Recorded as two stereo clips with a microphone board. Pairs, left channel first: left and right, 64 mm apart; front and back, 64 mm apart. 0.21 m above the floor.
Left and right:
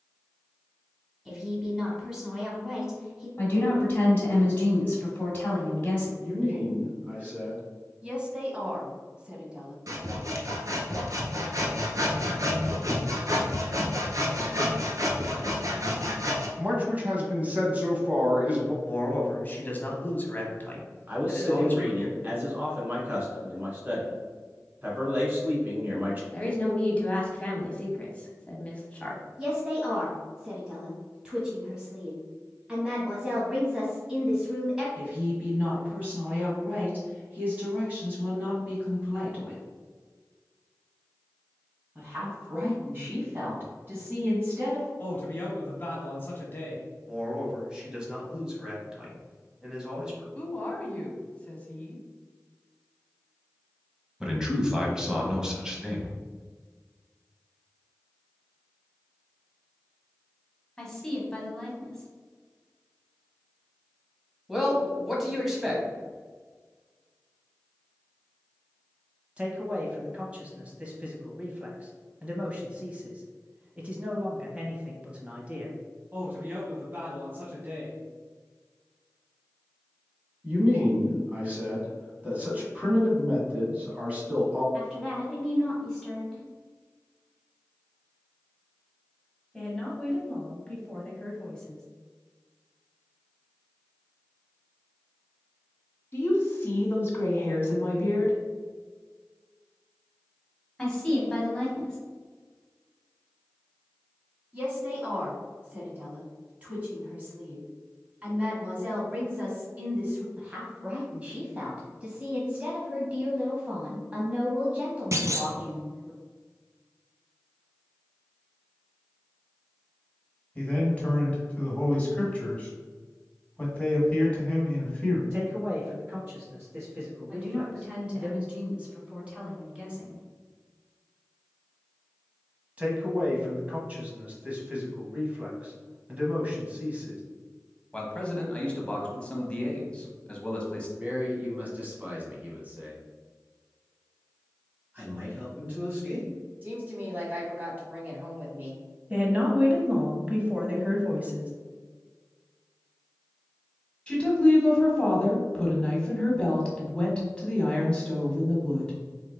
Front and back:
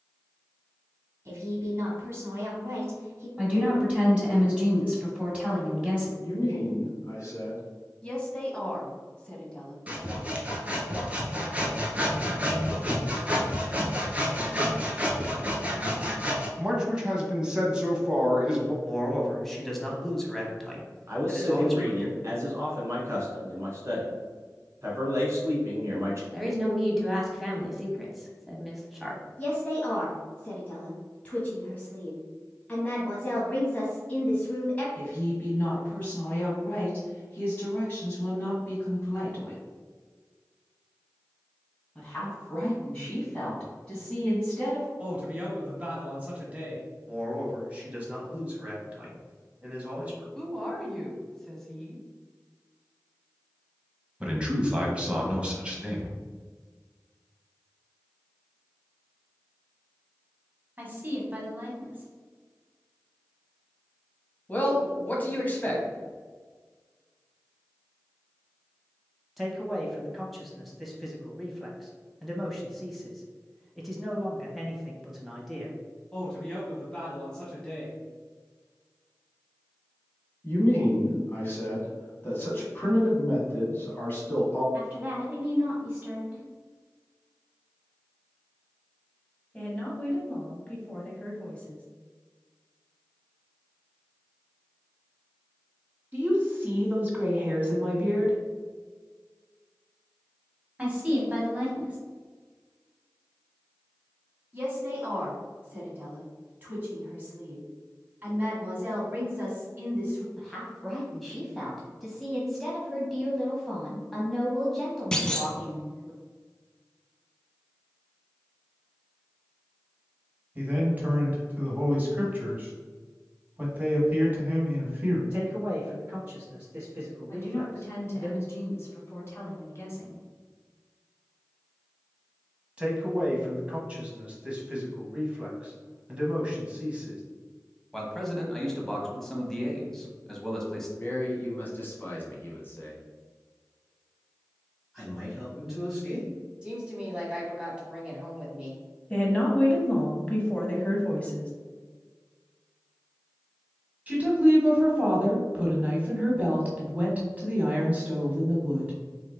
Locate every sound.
1.2 s a woman speaking: 165° right, 1.6 m
3.4 s a woman speaking: 125° left, 1.6 m
6.2 s a man speaking: 30° right, 1.8 m
8.0 s a woman speaking: 45° right, 1.0 m
9.9 s sawing: 115° right, 0.9 m
16.6 s a man speaking: 120° right, 1.0 m
18.8 s a man speaking: 80° left, 1.0 m
21.1 s a man speaking: 140° right, 1.8 m
26.3 s a woman speaking: 90° left, 1.1 m
29.4 s a woman speaking: 25° right, 1.1 m
35.0 s a woman speaking: 50° right, 1.9 m
42.0 s a woman speaking: 65° right, 2.0 m
45.0 s a man speaking: 125° left, 1.4 m
47.1 s a man speaking: 145° right, 1.4 m
50.4 s a woman speaking: 75° left, 1.1 m
54.2 s a man speaking: 145° right, 1.0 m
60.8 s a woman speaking: 160° left, 1.2 m
64.5 s a man speaking: 10° right, 1.1 m
69.4 s a man speaking: 85° right, 1.1 m
76.1 s a man speaking: 65° right, 1.1 m
80.4 s a man speaking: 40° right, 1.8 m
84.7 s a woman speaking: 175° right, 1.4 m
89.5 s a woman speaking: 30° left, 1.3 m
96.1 s a woman speaking: 130° left, 1.4 m
100.8 s a woman speaking: 150° left, 1.5 m
104.5 s a woman speaking: 135° right, 1.9 m
110.4 s a woman speaking: 85° right, 1.1 m
115.1 s a clunk: 75° right, 0.6 m
120.5 s a man speaking: 140° left, 1.5 m
125.3 s a man speaking: 125° right, 1.8 m
127.3 s a woman speaking: 25° right, 1.9 m
132.8 s a man speaking: 125° right, 1.2 m
137.9 s a man speaking: 65° left, 1.0 m
141.0 s a man speaking: 40° right, 1.3 m
144.9 s a man speaking: 100° right, 1.7 m
146.6 s a woman speaking: 115° right, 1.7 m
149.1 s a woman speaking: 50° right, 1.1 m
154.1 s a woman speaking: 145° left, 1.4 m